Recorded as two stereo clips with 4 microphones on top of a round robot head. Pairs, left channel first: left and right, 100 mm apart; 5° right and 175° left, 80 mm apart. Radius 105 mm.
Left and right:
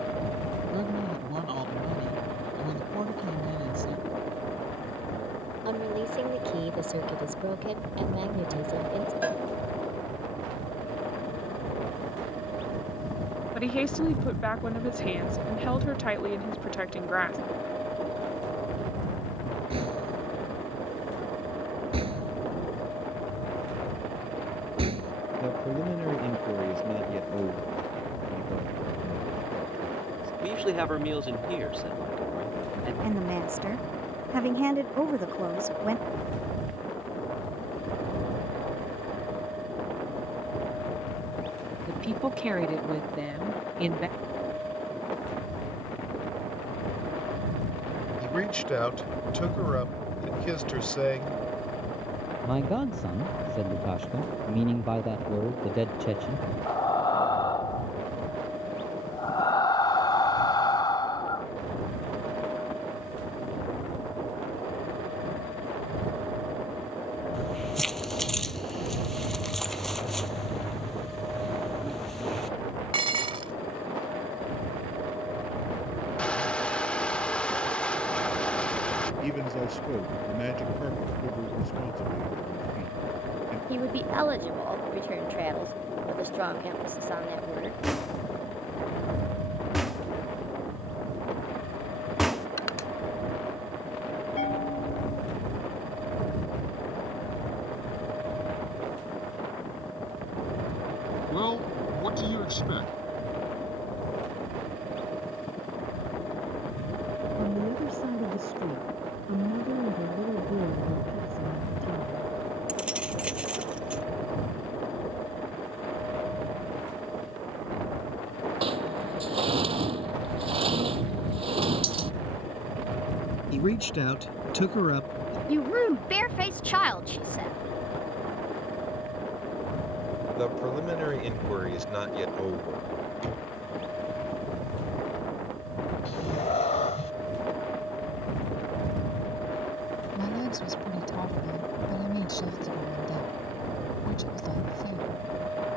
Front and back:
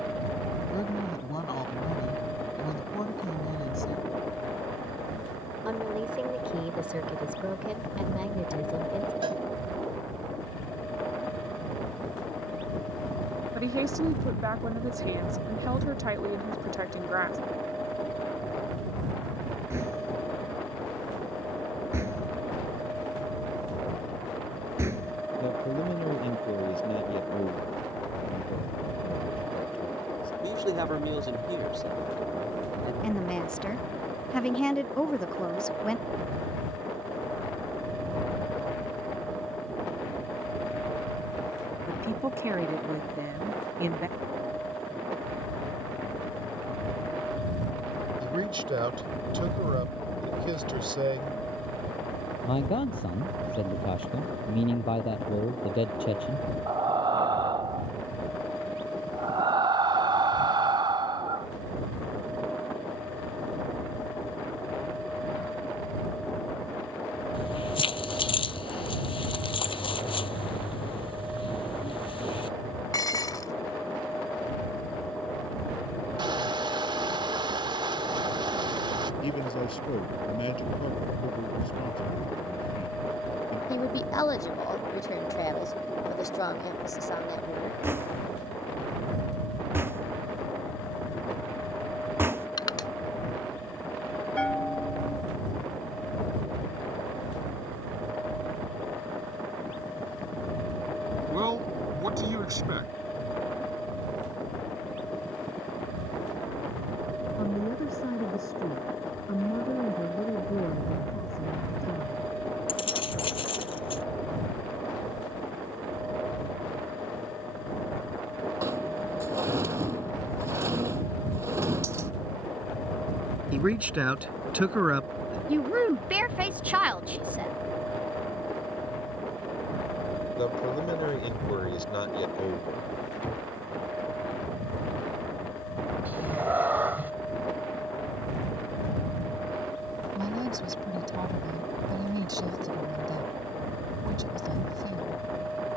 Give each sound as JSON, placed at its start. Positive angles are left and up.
{"t": 0.7, "sound": "a woman speaking", "azimuth_deg": -55}
{"t": 5.7, "sound": "a woman speaking", "azimuth_deg": -110}
{"t": 9.2, "sound": "a cowbell", "azimuth_deg": -165}
{"t": 13.6, "sound": "a woman speaking", "azimuth_deg": 170}
{"t": 19.7, "sound": "knocking", "azimuth_deg": -120}
{"t": 25.4, "sound": "a man speaking", "azimuth_deg": -10}
{"t": 30.4, "sound": "a man speaking", "azimuth_deg": -165}
{"t": 33.0, "sound": "a woman speaking", "azimuth_deg": -70}
{"t": 41.9, "sound": "a woman speaking", "azimuth_deg": -165}
{"t": 48.2, "sound": "a man speaking", "azimuth_deg": 170}
{"t": 52.4, "sound": "a man speaking", "azimuth_deg": -5}
{"t": 56.7, "sound": "breathing", "azimuth_deg": 140}
{"t": 67.3, "sound": "keys jangling", "azimuth_deg": 5}
{"t": 72.9, "sound": "dishes clattering", "azimuth_deg": -50}
{"t": 76.2, "sound": "crushing", "azimuth_deg": 170}
{"t": 79.2, "sound": "a man speaking", "azimuth_deg": 0}
{"t": 83.7, "sound": "a woman speaking", "azimuth_deg": -25}
{"t": 87.8, "sound": "knocking", "azimuth_deg": -175}
{"t": 92.6, "sound": "crushing", "azimuth_deg": 30}
{"t": 94.4, "sound": "a bell", "azimuth_deg": 70}
{"t": 101.3, "sound": "a man speaking", "azimuth_deg": 130}
{"t": 107.4, "sound": "a woman speaking", "azimuth_deg": -60}
{"t": 112.7, "sound": "keys jangling", "azimuth_deg": -10}
{"t": 118.6, "sound": "a sliding door", "azimuth_deg": -120}
{"t": 123.5, "sound": "a man speaking", "azimuth_deg": 105}
{"t": 125.5, "sound": "a woman speaking", "azimuth_deg": 140}
{"t": 130.4, "sound": "a man speaking", "azimuth_deg": -5}
{"t": 133.2, "sound": "a door slam", "azimuth_deg": -75}
{"t": 136.1, "sound": "a cat meowing", "azimuth_deg": 105}
{"t": 140.2, "sound": "a woman speaking", "azimuth_deg": 140}